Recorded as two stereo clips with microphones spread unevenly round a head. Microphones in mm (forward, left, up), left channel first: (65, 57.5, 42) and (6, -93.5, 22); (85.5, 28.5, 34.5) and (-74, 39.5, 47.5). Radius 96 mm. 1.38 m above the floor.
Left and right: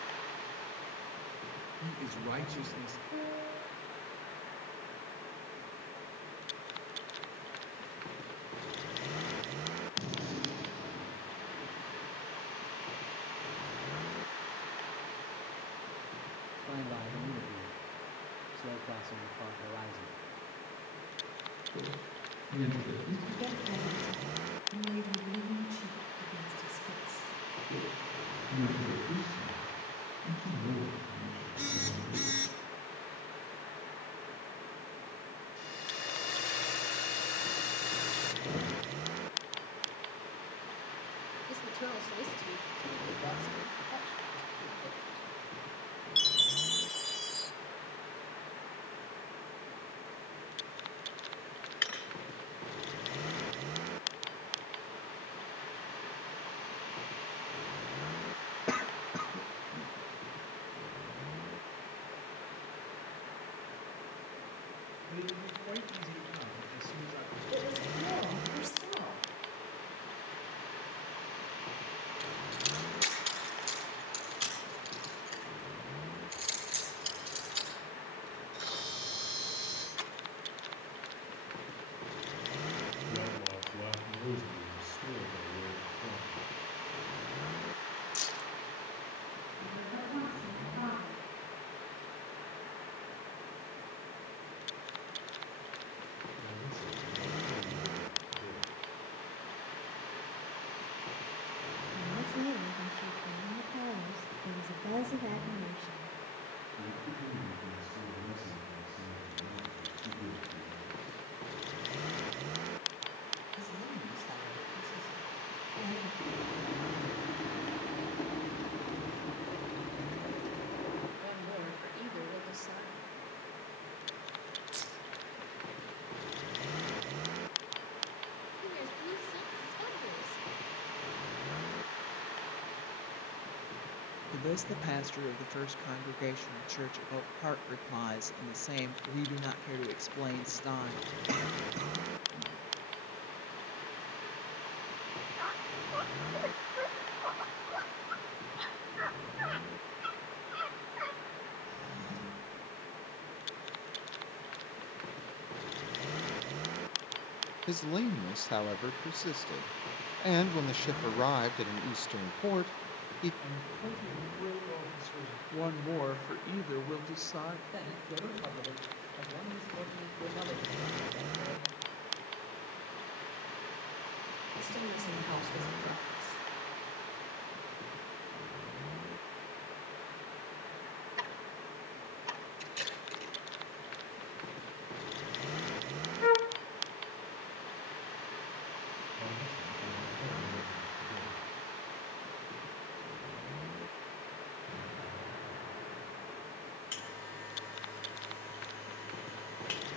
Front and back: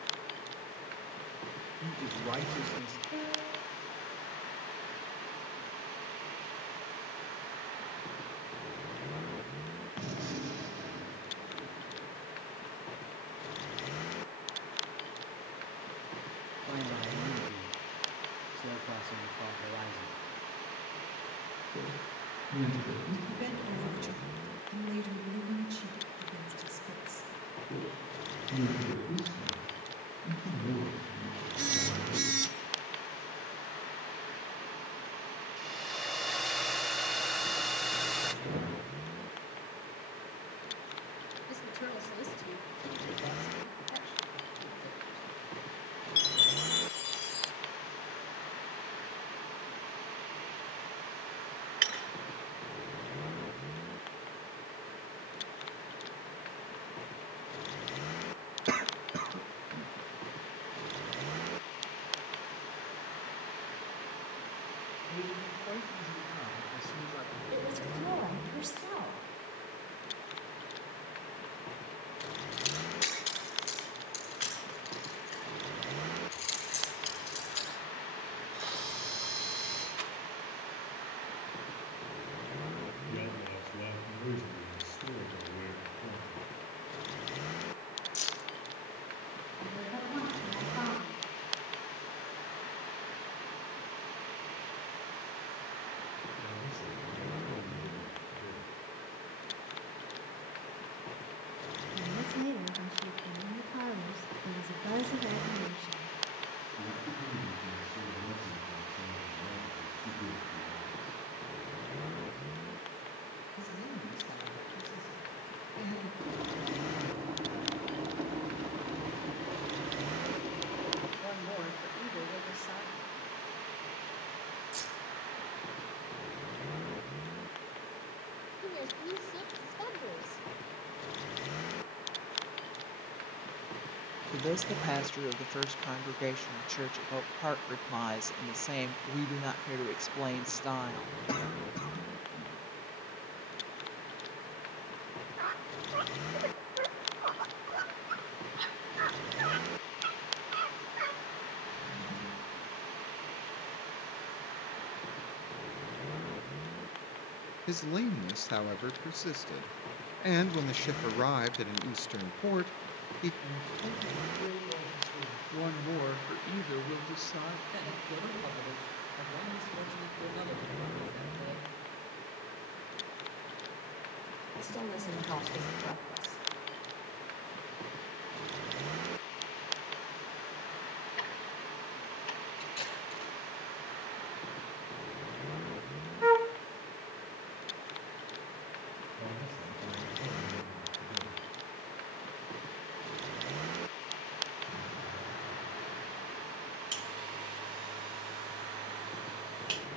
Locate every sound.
1.8 s a man speaking: 90° right, 1.7 m; by 3.0 s 140° right, 1.5 m
3.1 s a piano: 150° right, 3 m
10.0 s a gunshot: 170° right, 3 m
16.7 s a man speaking: 170° right, 0.9 m
21.7 s a man speaking: 145° right, 9 m
23.3 s a woman speaking: 175° left, 5.5 m
27.7 s a man speaking: 70° right, 10 m
31.6 s a phone buzzing: 165° left, 1.4 m
35.6 s a hair dryer: 90° left, 1.8 m
38.4 s a thud: straight behind, 8 m
41.5 s a woman speaking: 5° left, 2.5 m
46.2 s a chime: 20° right, 0.7 m
51.8 s breaking glass: 150° left, 5.5 m
58.7 s a cough: 160° left, 0.7 m
65.1 s a man speaking: 75° right, 5 m
67.5 s a woman speaking: 165° right, 5.5 m
72.2 s a crack: 55° right, 8 m
78.3 s a camera shutter: 110° right, 8.5 m
80.0 s a rattle: 175° left, 1.5 m
83.1 s a man speaking: straight ahead, 5.5 m
88.2 s keys jangling: 35° left, 0.8 m
89.6 s a woman speaking: 90° right, 8.5 m
96.4 s a man speaking: 5° left, 3 m
102.0 s a woman speaking: 165° right, 1.5 m
106.8 s a man speaking: 105° right, 8 m
113.6 s a man speaking: 40° right, 5.5 m
116.2 s boiling: 130° left, 2 m
121.2 s a woman speaking: 85° right, 3 m
124.7 s keys jangling: 150° right, 0.9 m
128.6 s a woman speaking: 60° left, 1.5 m
134.3 s a woman speaking: 80° left, 0.5 m
141.3 s a cough: 65° right, 1.7 m
145.4 s a squeak: 160° left, 0.7 m
151.6 s a drawer: 35° right, 5 m
157.7 s a man speaking: 15° left, 0.5 m
163.4 s a man speaking: 20° left, 3 m
165.5 s a woman speaking: straight ahead, 1.1 m
167.7 s a man speaking: 170° left, 5.5 m
174.6 s a woman speaking: 80° right, 4.5 m
181.2 s ticking: 40° right, 2.0 m
182.6 s tape being pulled: 65° right, 5.5 m
186.2 s a flute: 105° left, 1.2 m
189.2 s a man speaking: 155° right, 3 m
194.7 s an explosion: 165° right, 6.5 m
196.9 s a buzzer: 135° left, 0.8 m